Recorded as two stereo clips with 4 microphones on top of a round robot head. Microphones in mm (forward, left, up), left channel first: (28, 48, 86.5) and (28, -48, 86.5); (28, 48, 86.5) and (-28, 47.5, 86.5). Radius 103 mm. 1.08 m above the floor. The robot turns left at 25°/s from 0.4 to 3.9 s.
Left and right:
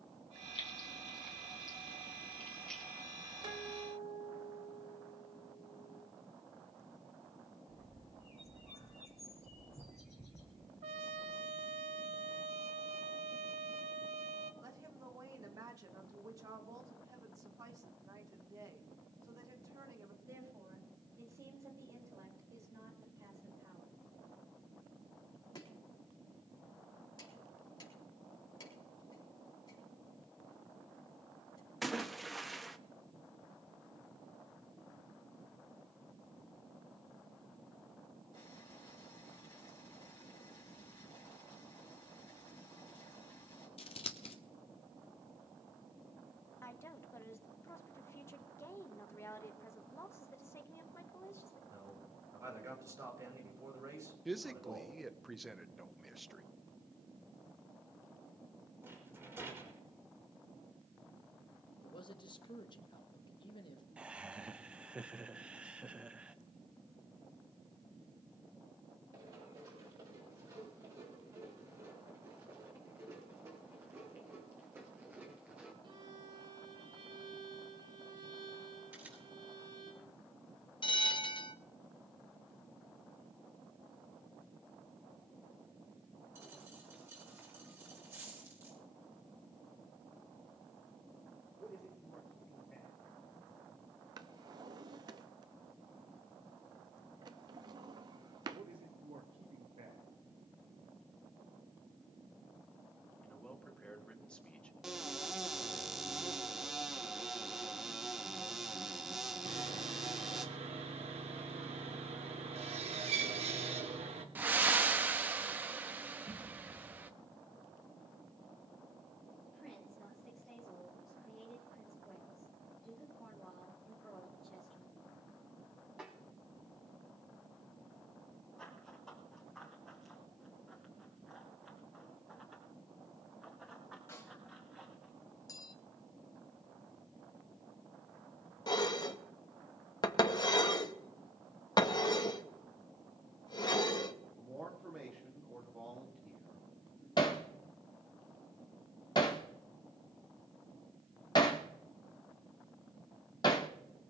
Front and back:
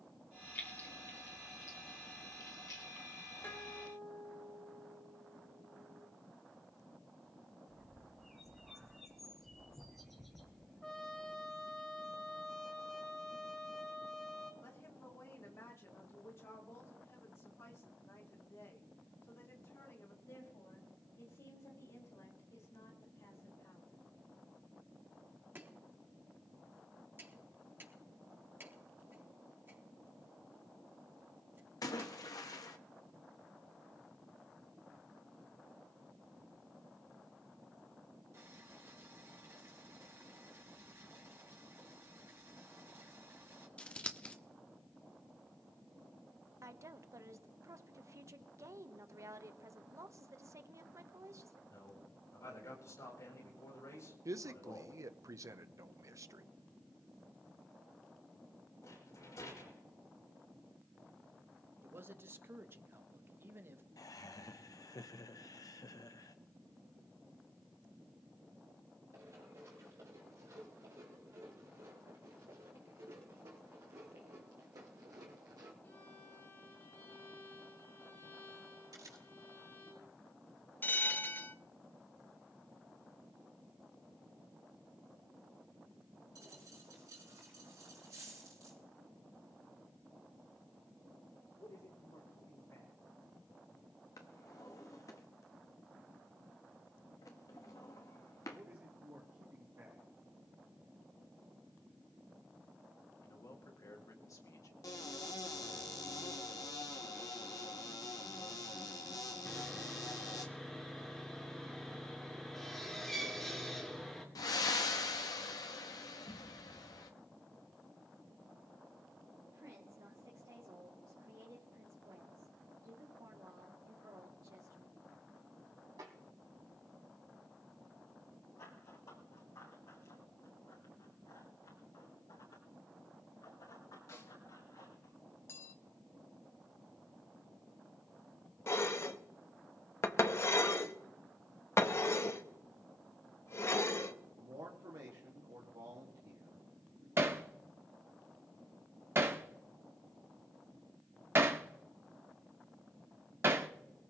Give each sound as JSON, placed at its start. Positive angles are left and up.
{"t": 0.6, "sound": "keys jangling", "azimuth_deg": 60, "distance_m": 2.5}
{"t": 3.4, "sound": "a guitar", "azimuth_deg": -55, "distance_m": 4.5}
{"t": 7.7, "sound": "a bird", "azimuth_deg": 90, "distance_m": 3.5}
{"t": 10.8, "sound": "a trumpet", "azimuth_deg": -80, "distance_m": 0.7}
{"t": 14.6, "sound": "a woman speaking", "azimuth_deg": -40, "distance_m": 2.0}
{"t": 20.2, "sound": "a woman speaking", "azimuth_deg": -35, "distance_m": 5.0}
{"t": 25.6, "sound": "chopping", "azimuth_deg": 130, "distance_m": 4.0}
{"t": 31.8, "sound": "a splash", "azimuth_deg": 0, "distance_m": 1.2}
{"t": 38.3, "sound": "boiling", "azimuth_deg": 145, "distance_m": 4.0}
{"t": 43.8, "sound": "scissors", "azimuth_deg": 70, "distance_m": 1.0}
{"t": 46.6, "sound": "a woman speaking", "azimuth_deg": 155, "distance_m": 1.2}
{"t": 51.7, "sound": "a man speaking", "azimuth_deg": -30, "distance_m": 7.5}
{"t": 54.2, "sound": "a man speaking", "azimuth_deg": 180, "distance_m": 0.9}
{"t": 58.8, "sound": "a rattle", "azimuth_deg": -25, "distance_m": 6.5}
{"t": 61.8, "sound": "a man speaking", "azimuth_deg": 130, "distance_m": 1.1}
{"t": 64.0, "sound": "laughter", "azimuth_deg": -10, "distance_m": 0.9}
{"t": 69.1, "sound": "running footsteps", "azimuth_deg": -140, "distance_m": 8.5}
{"t": 75.8, "sound": "a violin", "azimuth_deg": -60, "distance_m": 7.0}
{"t": 78.9, "sound": "a camera shutter", "azimuth_deg": -165, "distance_m": 6.5}
{"t": 80.8, "sound": "a bell", "azimuth_deg": 60, "distance_m": 0.9}
{"t": 86.3, "sound": "a dropped coin", "azimuth_deg": -155, "distance_m": 5.5}
{"t": 91.6, "sound": "a man speaking", "azimuth_deg": 5, "distance_m": 5.0}
{"t": 94.2, "sound": "a drawer", "azimuth_deg": -45, "distance_m": 0.6}
{"t": 98.5, "sound": "a man speaking", "azimuth_deg": -120, "distance_m": 1.4}
{"t": 103.2, "sound": "a man speaking", "azimuth_deg": 10, "distance_m": 2.0}
{"t": 104.8, "sound": "a cupboard door", "azimuth_deg": -5, "distance_m": 0.9}
{"t": 109.5, "sound": "sawing", "azimuth_deg": -85, "distance_m": 1.7}
{"t": 114.3, "sound": "breathing", "azimuth_deg": -20, "distance_m": 0.7}
{"t": 119.4, "sound": "a woman speaking", "azimuth_deg": 180, "distance_m": 2.5}
{"t": 126.0, "sound": "a snare drum", "azimuth_deg": -170, "distance_m": 4.5}
{"t": 128.6, "sound": "running footsteps", "azimuth_deg": 10, "distance_m": 3.5}
{"t": 134.1, "sound": "a snare drum", "azimuth_deg": 25, "distance_m": 4.0}
{"t": 135.5, "sound": "a bell", "azimuth_deg": 40, "distance_m": 0.5}
{"t": 138.7, "sound": "dishes clattering", "azimuth_deg": 45, "distance_m": 1.0}
{"t": 144.4, "sound": "a man speaking", "azimuth_deg": -175, "distance_m": 2.0}
{"t": 147.2, "sound": "hammering", "azimuth_deg": 145, "distance_m": 0.8}